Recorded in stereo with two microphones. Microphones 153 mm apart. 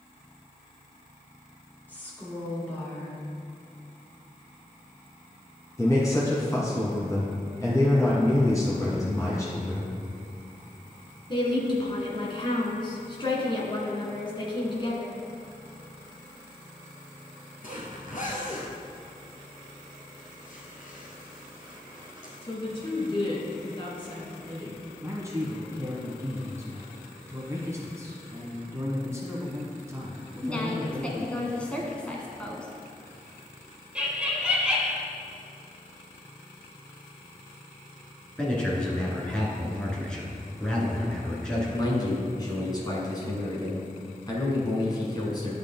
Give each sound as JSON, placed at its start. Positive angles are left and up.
{"t": 1.9, "sound": "a woman speaking", "side_deg": 10, "distance_m": 2.5}
{"t": 5.8, "sound": "a man speaking", "side_deg": 20, "distance_m": 1.4}
{"t": 11.3, "sound": "a woman speaking", "side_deg": 30, "distance_m": 1.8}
{"t": 17.6, "sound": "a zipper", "side_deg": 60, "distance_m": 1.2}
{"t": 22.4, "sound": "a woman speaking", "side_deg": 35, "distance_m": 1.7}
{"t": 25.0, "sound": "a man speaking", "side_deg": -20, "distance_m": 1.3}
{"t": 30.4, "sound": "a woman speaking", "side_deg": 5, "distance_m": 1.2}
{"t": 34.0, "sound": "laughter", "side_deg": -5, "distance_m": 1.1}
{"t": 38.4, "sound": "a man speaking", "side_deg": 5, "distance_m": 1.8}
{"t": 41.7, "sound": "a man speaking", "side_deg": 25, "distance_m": 1.7}